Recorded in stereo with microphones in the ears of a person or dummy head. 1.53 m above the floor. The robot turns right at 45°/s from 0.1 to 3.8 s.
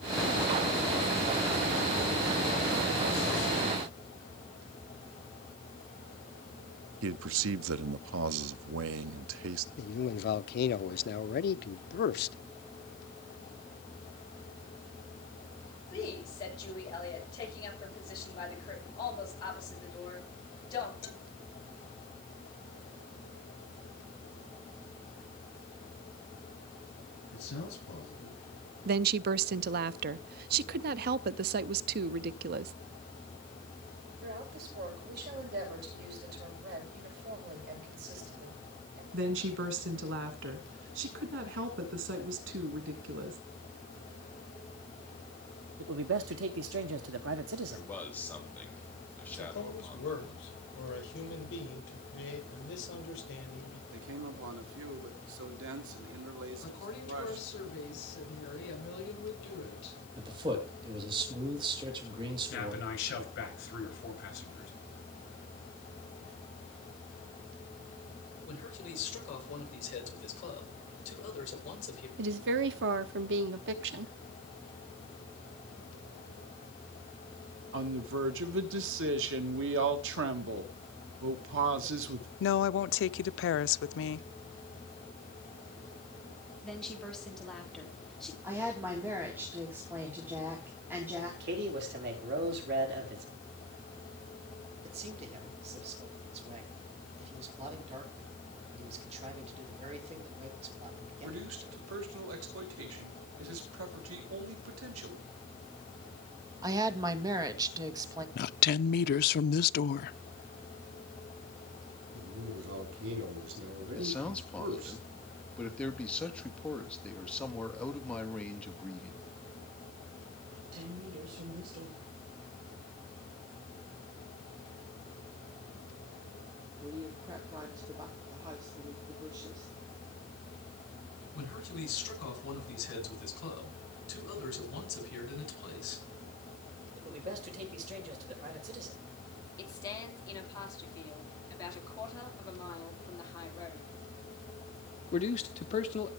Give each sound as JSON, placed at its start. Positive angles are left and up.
{"t": 7.0, "sound": "a man speaking", "side_deg": -80, "distance_m": 0.6}
{"t": 9.8, "sound": "a man speaking", "side_deg": 60, "distance_m": 0.6}
{"t": 15.9, "sound": "a woman speaking", "side_deg": 30, "distance_m": 8.0}
{"t": 21.0, "sound": "a man speaking", "side_deg": 55, "distance_m": 8.5}
{"t": 27.3, "sound": "a man speaking", "side_deg": 70, "distance_m": 9.0}
{"t": 28.9, "sound": "a woman speaking", "side_deg": -60, "distance_m": 0.6}
{"t": 34.2, "sound": "a woman speaking", "side_deg": -60, "distance_m": 8.0}
{"t": 39.1, "sound": "a woman speaking", "side_deg": -65, "distance_m": 2.5}
{"t": 45.8, "sound": "a man speaking", "side_deg": -80, "distance_m": 0.9}
{"t": 47.7, "sound": "a man speaking", "side_deg": 10, "distance_m": 3.5}
{"t": 49.3, "sound": "a man speaking", "side_deg": 70, "distance_m": 6.5}
{"t": 53.9, "sound": "a man speaking", "side_deg": -80, "distance_m": 2.5}
{"t": 56.6, "sound": "a woman speaking", "side_deg": 65, "distance_m": 8.0}
{"t": 60.2, "sound": "a man speaking", "side_deg": -30, "distance_m": 3.0}
{"t": 62.5, "sound": "a man speaking", "side_deg": 65, "distance_m": 10.0}
{"t": 68.5, "sound": "a man speaking", "side_deg": 45, "distance_m": 7.5}
{"t": 72.2, "sound": "a woman speaking", "side_deg": -70, "distance_m": 1.2}
{"t": 77.7, "sound": "a woman speaking", "side_deg": -80, "distance_m": 1.5}
{"t": 82.4, "sound": "a woman speaking", "side_deg": 75, "distance_m": 0.6}
{"t": 86.6, "sound": "a woman speaking", "side_deg": 5, "distance_m": 3.5}
{"t": 88.4, "sound": "a woman speaking", "side_deg": -10, "distance_m": 3.5}
{"t": 91.4, "sound": "a man speaking", "side_deg": -65, "distance_m": 4.5}
{"t": 94.8, "sound": "a man speaking", "side_deg": -40, "distance_m": 3.5}
{"t": 101.2, "sound": "a man speaking", "side_deg": -85, "distance_m": 4.0}
{"t": 106.6, "sound": "a woman speaking", "side_deg": -20, "distance_m": 1.7}
{"t": 108.3, "sound": "a woman speaking", "side_deg": 60, "distance_m": 0.6}
{"t": 112.1, "sound": "a man speaking", "side_deg": -75, "distance_m": 4.0}
{"t": 114.0, "sound": "a man speaking", "side_deg": 5, "distance_m": 2.0}
{"t": 120.5, "sound": "a woman speaking", "side_deg": -85, "distance_m": 3.0}
{"t": 126.8, "sound": "a woman speaking", "side_deg": -25, "distance_m": 3.0}
{"t": 131.3, "sound": "a man speaking", "side_deg": 60, "distance_m": 9.0}
{"t": 136.9, "sound": "a man speaking", "side_deg": -45, "distance_m": 4.5}
{"t": 139.6, "sound": "a woman speaking", "side_deg": 20, "distance_m": 3.5}
{"t": 145.1, "sound": "a man speaking", "side_deg": 40, "distance_m": 0.9}